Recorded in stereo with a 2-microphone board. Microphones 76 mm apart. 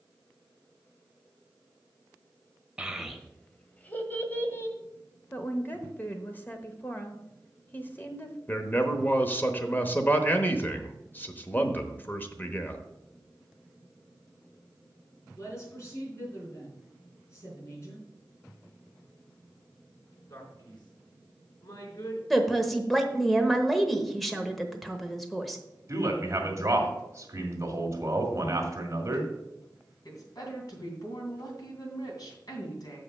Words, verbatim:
But when good food was set before him, he seemed to... There never was such a mess about anything since London first began. Let us proceed thither then, said the Major. Socrates. My good... Sir Percy Blakeney and my lady, he shouted at the top of his voice. Do let me have a drop, screamed the whole twelve, one after another. It's better to be born lucky than rich, any day.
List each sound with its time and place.
2.8 s a child speaking: 10° right (ahead or behind), 0.9 m; by 4.8 s 35° left (ahead or behind), 1.4 m
5.3 s a woman speaking: 25° left (ahead or behind), 0.9 m
8.5 s a man speaking: 25° left (ahead or behind), 0.9 m
15.4 s a woman speaking: 40° left (ahead or behind), 4 m
20.3 s a man speaking: 70° left (ahead or behind), 3 m
22.3 s a woman speaking: centre (ahead or behind), 1.0 m
25.9 s a man speaking: 40° right (ahead or behind), 2 m
30.1 s a woman speaking: 55° left (ahead or behind), 3 m